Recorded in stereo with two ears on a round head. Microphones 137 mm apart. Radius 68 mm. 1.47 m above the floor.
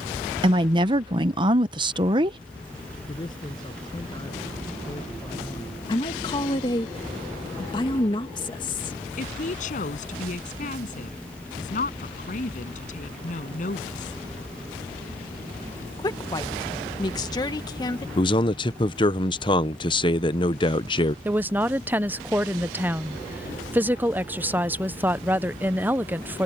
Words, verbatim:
Am I never going on with the story? I might call it a, a bionopsis. If he chose to be expansive, he's not a craven to take no notice. Quick fight makes sturdy canvas. It was on the tip of Durham's tongue to say that no doubt Jer. There was not a tennis court in the town. Physical exercise was thought rather inelegant for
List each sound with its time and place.
0.4 s a woman speaking: 30° right (ahead or behind)
3.1 s a man speaking: 30° left (ahead or behind)
5.9 s a woman speaking: 30° left (ahead or behind)
9.2 s a woman speaking: 55° left (ahead or behind)
16.0 s a woman speaking: 25° left (ahead or behind)
18.2 s a man speaking: 30° left (ahead or behind)
21.2 s a woman speaking: 15° right (ahead or behind)